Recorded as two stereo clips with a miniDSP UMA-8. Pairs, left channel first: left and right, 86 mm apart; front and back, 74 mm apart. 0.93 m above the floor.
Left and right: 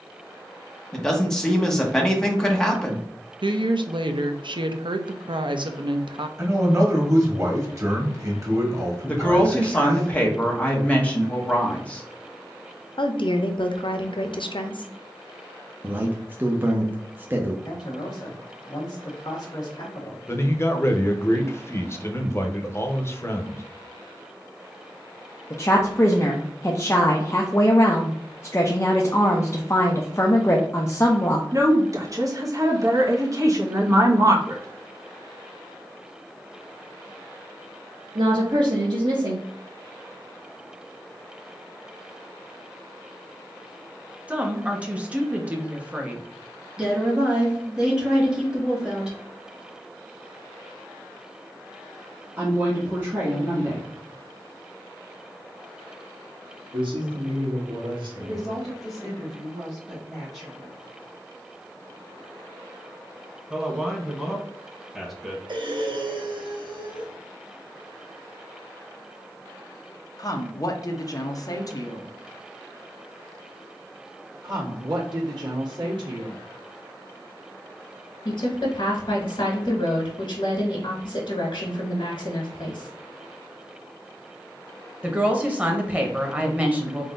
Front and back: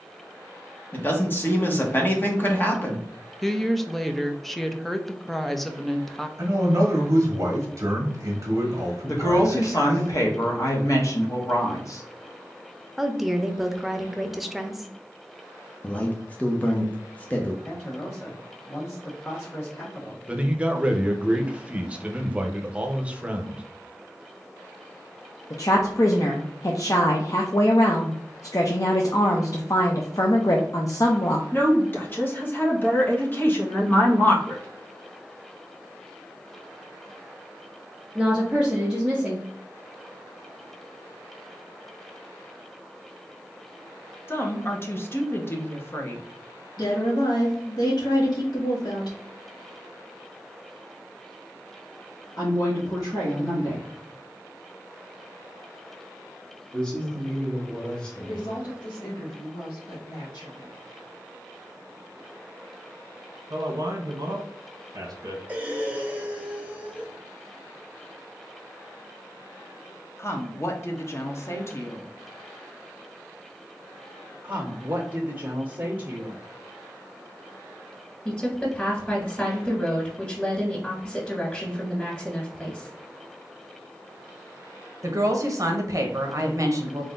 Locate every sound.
0.9 s a man speaking: 15° left, 0.9 m
3.4 s a woman speaking: 85° right, 0.5 m
6.4 s a man speaking: 140° right, 1.5 m
9.1 s a woman speaking: 20° left, 1.1 m
13.0 s a woman speaking: 95° left, 0.6 m
15.8 s a man speaking: 50° right, 0.6 m
17.6 s a man speaking: 55° left, 1.3 m
20.3 s a man speaking: 120° left, 0.6 m
25.5 s a woman speaking: 35° left, 0.5 m
31.5 s a woman speaking: 55° right, 1.2 m
38.1 s a woman speaking: 100° right, 1.0 m
44.3 s a woman speaking: 25° right, 0.7 m
46.8 s a woman speaking: 10° right, 1.8 m
52.4 s a woman speaking: 25° right, 1.6 m
56.7 s a man speaking: 75° right, 1.9 m
58.2 s a woman speaking: 5° left, 1.6 m
63.5 s a man speaking: 165° right, 1.0 m
65.5 s breathing: 110° right, 0.9 m
70.2 s a woman speaking: 50° left, 0.8 m
74.4 s a woman speaking: 105° right, 1.4 m
78.2 s a woman speaking: 75° left, 1.8 m
85.0 s a woman speaking: 160° right, 1.0 m